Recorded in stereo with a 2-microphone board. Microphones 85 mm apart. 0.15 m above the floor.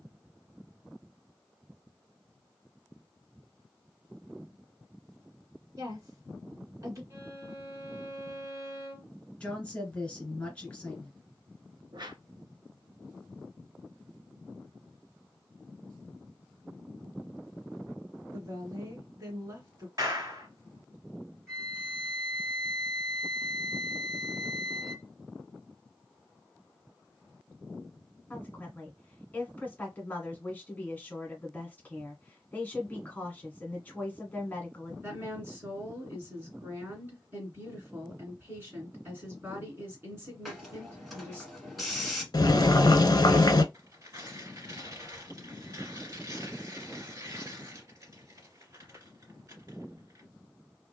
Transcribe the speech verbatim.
Yes, again. John said this in much excitement. The valet then left the Consequently, if prospective mothers wish to be assured of the best care, they should be cautious in the choice of their medical advisor. That man's soul is as grand and beautiful and patient as his body is insignificant and dis-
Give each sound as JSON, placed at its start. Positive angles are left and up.
{"t": 5.8, "sound": "a woman speaking", "side_deg": -35, "distance_m": 1.9}
{"t": 7.1, "sound": "a violin", "side_deg": -35, "distance_m": 1.6}
{"t": 9.4, "sound": "a woman speaking", "side_deg": 15, "distance_m": 1.4}
{"t": 11.9, "sound": "a whoosh", "side_deg": -60, "distance_m": 0.6}
{"t": 18.3, "sound": "a woman speaking", "side_deg": -40, "distance_m": 1.7}
{"t": 20.0, "sound": "a clap", "side_deg": -45, "distance_m": 2.0}
{"t": 21.5, "sound": "a flute", "side_deg": 10, "distance_m": 1.3}
{"t": 28.3, "sound": "a woman speaking", "side_deg": 20, "distance_m": 1.4}
{"t": 35.0, "sound": "a woman speaking", "side_deg": -25, "distance_m": 2.0}
{"t": 40.5, "sound": "a hiss", "side_deg": 0, "distance_m": 1.2}
{"t": 42.3, "sound": "boiling", "side_deg": 55, "distance_m": 0.5}
{"t": 43.7, "sound": "tearing paper", "side_deg": -35, "distance_m": 2.0}